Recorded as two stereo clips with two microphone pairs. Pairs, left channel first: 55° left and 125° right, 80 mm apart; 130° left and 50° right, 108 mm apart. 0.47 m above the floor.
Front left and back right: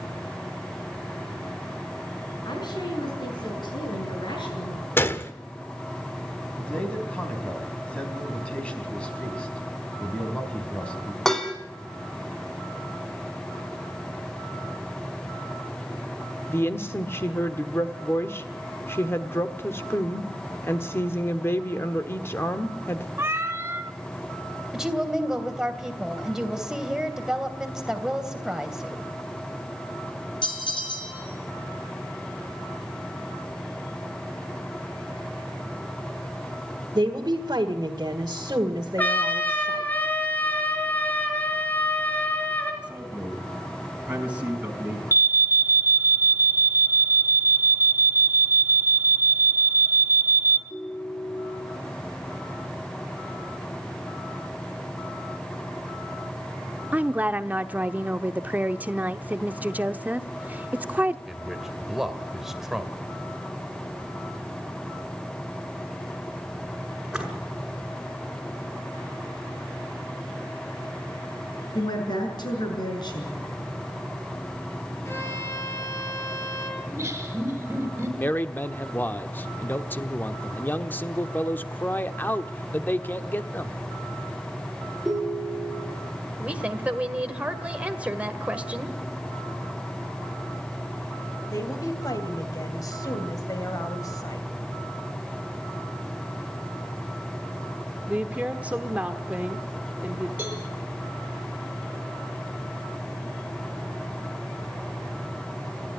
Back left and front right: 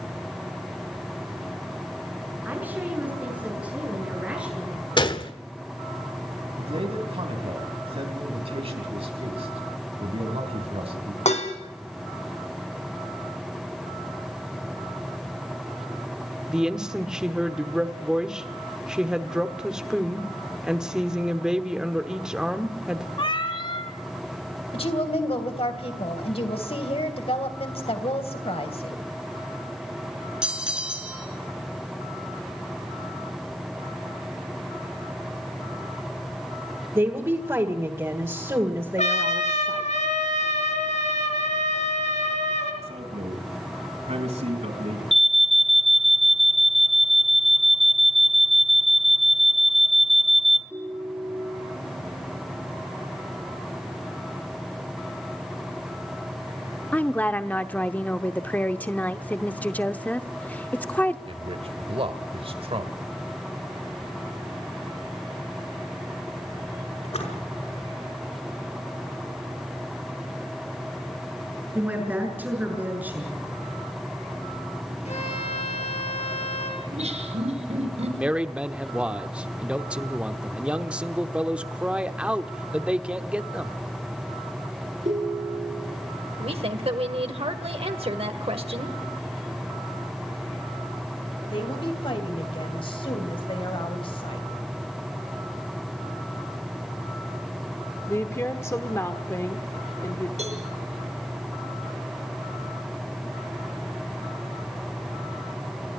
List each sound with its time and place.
2.5 s a woman speaking: 25° left, 6.5 m; by 4.9 s 35° left, 9 m
5.0 s a gunshot: 110° left, 1.0 m
6.6 s a man speaking: 20° right, 4 m
11.2 s dishes clattering: 140° left, 2.5 m
16.5 s a woman speaking: 30° left, 1.5 m
23.2 s a cat meowing: 175° left, 1.3 m
24.7 s a woman speaking: 155° left, 3 m
30.4 s a bell: 35° left, 4 m
37.0 s a woman speaking: 105° right, 2 m
39.0 s a trumpet: 125° left, 3 m
42.8 s a man speaking: 50° right, 5 m
45.1 s an alarm: 140° right, 1.2 m
50.7 s a ringtone: 25° left, 9 m
56.9 s a woman speaking: 170° right, 0.8 m
61.3 s a man speaking: 40° right, 2 m
67.0 s a splash: 150° left, 5.5 m
71.8 s a woman speaking: 25° left, 6.5 m
75.0 s a violin: 110° left, 5 m
76.8 s laughter: 65° right, 5.5 m
78.2 s a man speaking: 20° left, 0.9 m
85.0 s a ringtone: 35° right, 8 m
86.4 s a woman speaking: 55° right, 1.5 m
91.5 s a woman speaking: 95° left, 3 m
98.1 s a woman speaking: 175° left, 1.3 m
100.4 s a cowbell: 50° right, 8.5 m